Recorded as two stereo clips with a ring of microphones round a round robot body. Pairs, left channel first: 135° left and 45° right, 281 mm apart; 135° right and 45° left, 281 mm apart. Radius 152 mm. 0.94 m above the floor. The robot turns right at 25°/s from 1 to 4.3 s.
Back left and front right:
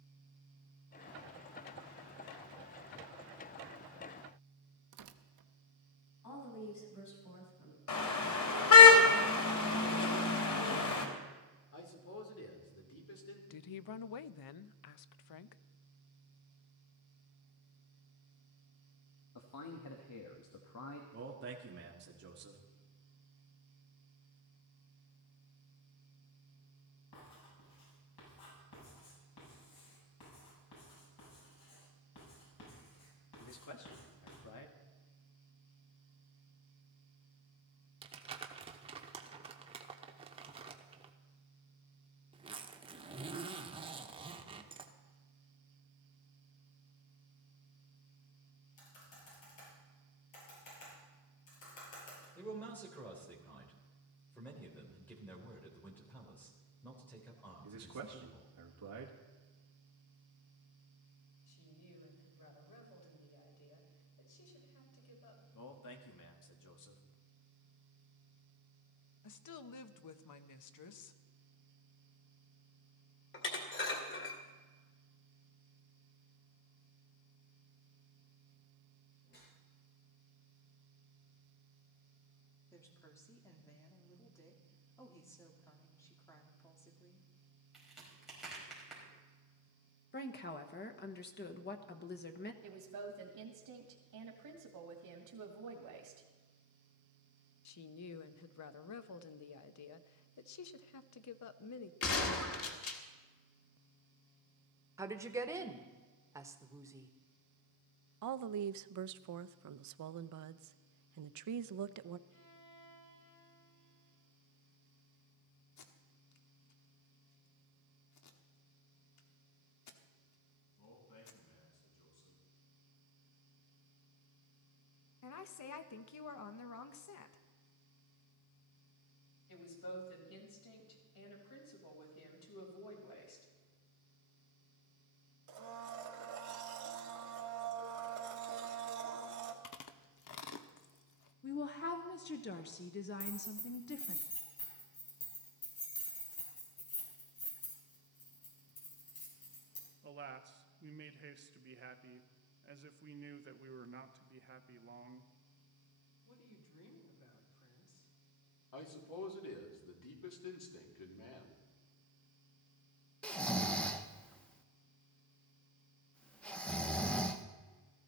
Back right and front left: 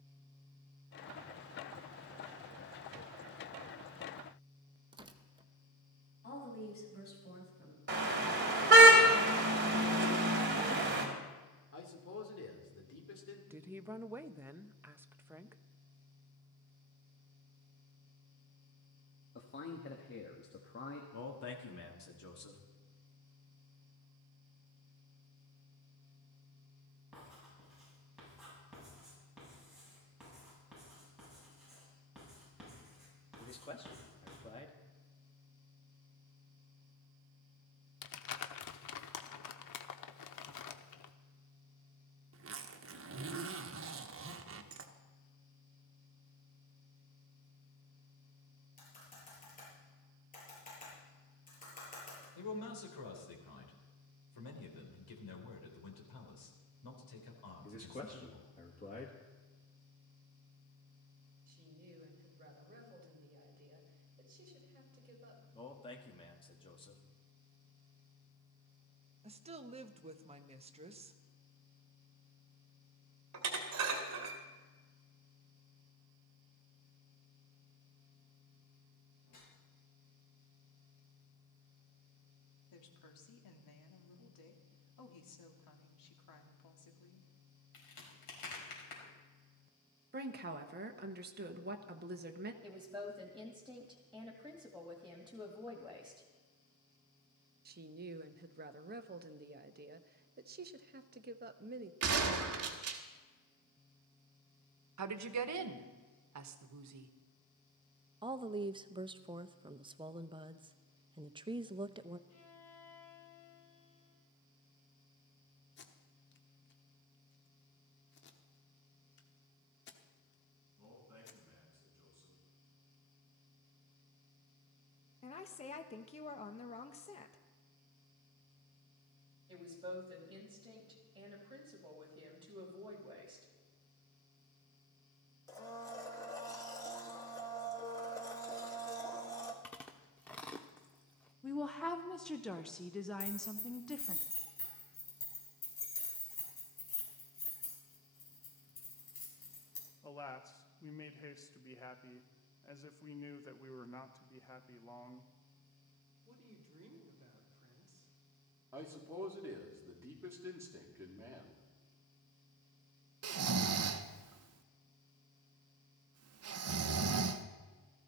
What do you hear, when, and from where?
4.9 s tearing paper: 30° right, 0.9 m
6.2 s a woman speaking: 165° left, 6.5 m
7.9 s a car horn: 100° left, 2.5 m
11.7 s a man speaking: straight behind, 2.5 m
13.5 s a woman speaking: 130° left, 0.6 m
19.4 s a man speaking: 170° left, 1.2 m
21.1 s a man speaking: 100° right, 1.6 m
27.1 s writing: 135° left, 9 m
33.4 s a man speaking: 155° left, 1.9 m
38.0 s crumpling: 115° right, 0.7 m
42.3 s a zipper: 20° left, 1.1 m
48.8 s typing on a keyboard: 160° left, 8.5 m
52.4 s a man speaking: 140° right, 3.5 m
57.6 s a man speaking: 70° right, 1.8 m
61.5 s a woman speaking: 110° left, 4 m
65.5 s a man speaking: 155° left, 2 m
69.2 s a woman speaking: 115° left, 0.9 m
73.3 s dishes clattering: 80° left, 2 m
79.2 s a whoosh: 170° right, 5 m
82.7 s a woman speaking: 145° right, 2.5 m
87.7 s a crack: 135° right, 5 m
90.1 s a woman speaking: 90° left, 1.1 m
92.6 s a woman speaking: 45° right, 2 m
97.7 s a woman speaking: 105° left, 0.8 m
102.0 s a gunshot: 90° left, 1.6 m
105.0 s a woman speaking: 35° left, 1.2 m
108.2 s a woman speaking: 30° right, 0.6 m
112.3 s a violin: straight behind, 5.5 m
115.8 s tape being pulled: 170° left, 1.2 m
120.8 s a man speaking: 130° left, 9 m
125.2 s a woman speaking: 155° left, 0.8 m
129.5 s a woman speaking: 120° left, 4.5 m
135.5 s a blender: 55° right, 1.7 m
139.6 s chewing: 140° left, 0.7 m
141.4 s a woman speaking: 140° left, 0.9 m
143.2 s keys jangling: 175° left, 5 m
150.0 s a man speaking: 60° right, 1.0 m
156.2 s a woman speaking: 115° left, 3.5 m
158.7 s a man speaking: 125° left, 2.5 m
163.2 s snoring: 50° left, 1.0 m